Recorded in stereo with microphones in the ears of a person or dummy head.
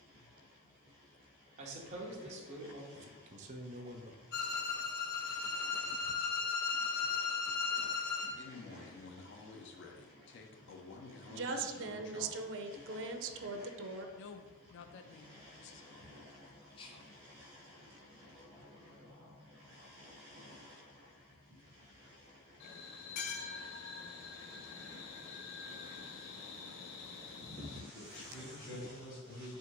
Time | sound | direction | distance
1.6 | a man speaking | 40° right (ahead or behind) | 1.5 m
2.9 | a man speaking | 35° right (ahead or behind) | 0.6 m
4.3 | a violin | 75° left (ahead or behind) | 2 m
8.4 | a man speaking | 60° left (ahead or behind) | 1.1 m
11.3 | a woman speaking | 65° right (ahead or behind) | 0.7 m
14.2 | a woman speaking | 65° left (ahead or behind) | 0.7 m
16.7 | whispering | 30° left (ahead or behind) | 1.6 m
22.6 | a bell | 45° left (ahead or behind) | 0.5 m
27.9 | a man speaking | 60° left (ahead or behind) | 3 m